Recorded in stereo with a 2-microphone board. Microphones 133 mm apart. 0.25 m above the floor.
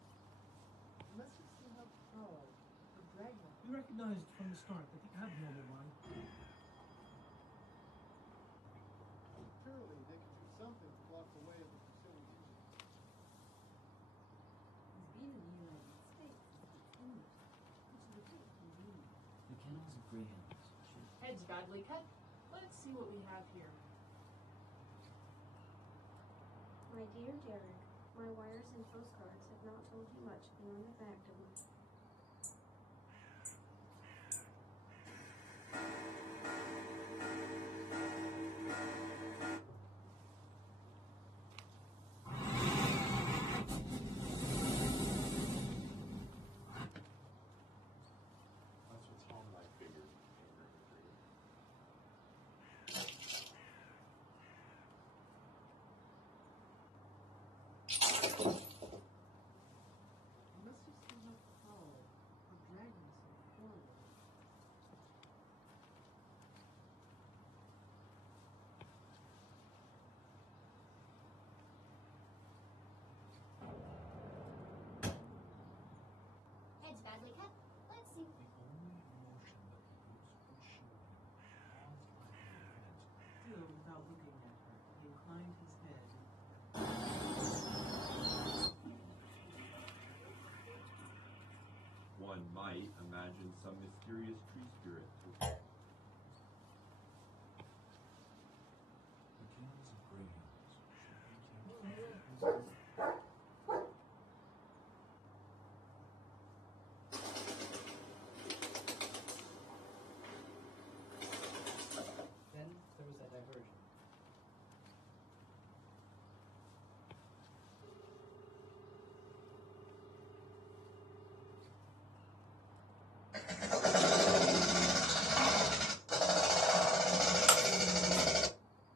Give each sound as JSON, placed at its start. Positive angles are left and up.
{"t": 1.1, "sound": "a woman speaking", "side_deg": 25, "distance_m": 1.2}
{"t": 3.6, "sound": "a man speaking", "side_deg": 0, "distance_m": 0.9}
{"t": 6.0, "sound": "a sliding door", "side_deg": 5, "distance_m": 0.7}
{"t": 9.6, "sound": "a man speaking", "side_deg": 25, "distance_m": 1.1}
{"t": 14.9, "sound": "a woman speaking", "side_deg": 25, "distance_m": 2.0}
{"t": 19.5, "sound": "a man speaking", "side_deg": -5, "distance_m": 1.0}
{"t": 21.2, "sound": "a woman speaking", "side_deg": -20, "distance_m": 1.1}
{"t": 26.9, "sound": "a woman speaking", "side_deg": 5, "distance_m": 1.3}
{"t": 31.6, "sound": "hammering", "side_deg": 40, "distance_m": 0.9}
{"t": 35.1, "sound": "a chime", "side_deg": 30, "distance_m": 1.8}
{"t": 39.7, "sound": "tapping", "side_deg": 75, "distance_m": 0.8}
{"t": 42.2, "sound": "breathing", "side_deg": 25, "distance_m": 1.5}
{"t": 47.0, "sound": "a drawer", "side_deg": 0, "distance_m": 0.6}
{"t": 48.9, "sound": "a man speaking", "side_deg": 0, "distance_m": 1.6}
{"t": 52.9, "sound": "crumpling", "side_deg": -35, "distance_m": 0.8}
{"t": 57.9, "sound": "breaking glass", "side_deg": -50, "distance_m": 0.6}
{"t": 60.5, "sound": "a woman speaking", "side_deg": 25, "distance_m": 2.5}
{"t": 73.6, "sound": "an explosion", "side_deg": -10, "distance_m": 1.2}
{"t": 75.0, "sound": "a pop", "side_deg": 15, "distance_m": 1.0}
{"t": 76.8, "sound": "a woman speaking", "side_deg": 30, "distance_m": 1.3}
{"t": 78.4, "sound": "a man speaking", "side_deg": 20, "distance_m": 2.0}
{"t": 83.4, "sound": "a woman speaking", "side_deg": 25, "distance_m": 2.0}
{"t": 86.7, "sound": "a bird", "side_deg": 35, "distance_m": 1.0}
{"t": 88.8, "sound": "a toilet flushing", "side_deg": 35, "distance_m": 0.7}
{"t": 92.2, "sound": "a man speaking", "side_deg": 10, "distance_m": 1.2}
{"t": 95.4, "sound": "a clunk", "side_deg": 10, "distance_m": 0.6}
{"t": 99.4, "sound": "a man speaking", "side_deg": 40, "distance_m": 2.0}
{"t": 101.7, "sound": "a dog barking", "side_deg": 35, "distance_m": 1.2}
{"t": 107.1, "sound": "a bird", "side_deg": 35, "distance_m": 1.6}
{"t": 112.5, "sound": "a man speaking", "side_deg": 50, "distance_m": 1.9}
{"t": 117.8, "sound": "a ringtone", "side_deg": 45, "distance_m": 1.3}
{"t": 123.3, "sound": "a drill", "side_deg": 0, "distance_m": 0.7}
{"t": 127.5, "sound": "breaking glass", "side_deg": -5, "distance_m": 0.6}